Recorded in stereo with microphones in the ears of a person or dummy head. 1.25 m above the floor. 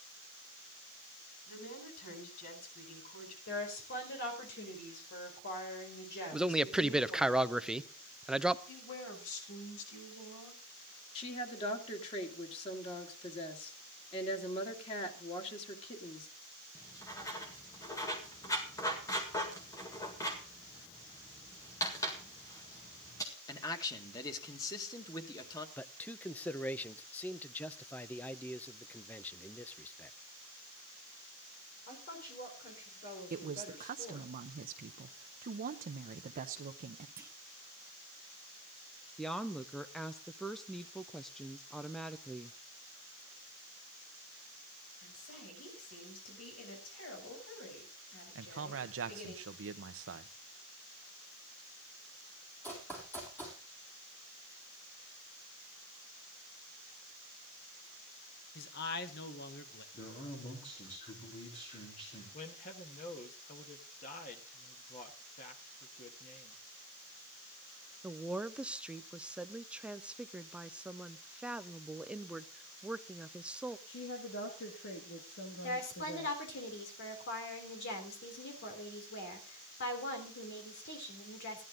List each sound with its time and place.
1.5 s a woman speaking: 50° left (ahead or behind), 8.5 m
3.5 s a woman speaking: 65° left (ahead or behind), 4.5 m
6.3 s a man speaking: 5° right (ahead or behind), 0.6 m
8.7 s a woman speaking: 75° left (ahead or behind), 6.5 m
11.2 s a woman speaking: 35° left (ahead or behind), 2.5 m
16.8 s writing: 25° left (ahead or behind), 1.9 m
23.5 s a man speaking: 20° left (ahead or behind), 1.9 m
25.8 s a man speaking: 10° left (ahead or behind), 0.6 m
31.9 s a woman speaking: 50° left (ahead or behind), 5.5 m
33.3 s a woman speaking: 40° right (ahead or behind), 0.9 m
37.2 s a clunk: 10° right (ahead or behind), 1.0 m
39.2 s a woman speaking: 5° left (ahead or behind), 0.6 m
45.0 s a woman speaking: 85° left, 6.5 m
48.4 s a man speaking: 60° right (ahead or behind), 1.2 m
52.6 s running footsteps: 15° left (ahead or behind), 3.5 m
58.5 s a man speaking: 55° left (ahead or behind), 1.4 m
59.9 s a man speaking: 40° left (ahead or behind), 3.5 m
62.3 s a man speaking: 40° left (ahead or behind), 1.5 m
68.0 s a woman speaking: 5° right (ahead or behind), 0.5 m
73.9 s a woman speaking: 70° left (ahead or behind), 1.8 m
75.6 s a woman speaking: 65° left (ahead or behind), 3.5 m